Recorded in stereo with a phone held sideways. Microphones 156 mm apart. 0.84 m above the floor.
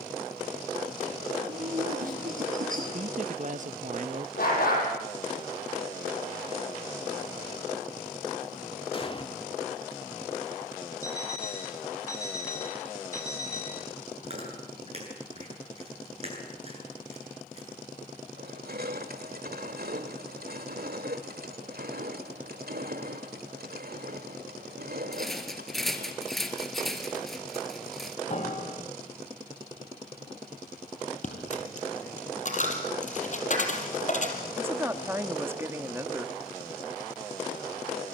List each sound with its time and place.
1.5 s laughter: 50° right (ahead or behind), 9.5 m; by 2.8 s 55° right (ahead or behind), 10.5 m
2.9 s a man speaking: 55° right (ahead or behind), 0.5 m
4.4 s a dog barking: 70° left (ahead or behind), 8.5 m
8.9 s an explosion: 35° left (ahead or behind), 1.9 m
11.0 s an alarm clock: 20° left (ahead or behind), 8.5 m
14.2 s chewing: 40° right (ahead or behind), 9 m
18.4 s crushing: 80° right, 1.6 m
25.1 s a rattle: centre (ahead or behind), 2 m
28.3 s a piano: 45° left (ahead or behind), 3.5 m
31.2 s a dropped coin: 55° left (ahead or behind), 3.5 m
34.6 s a woman speaking: 15° right (ahead or behind), 1.7 m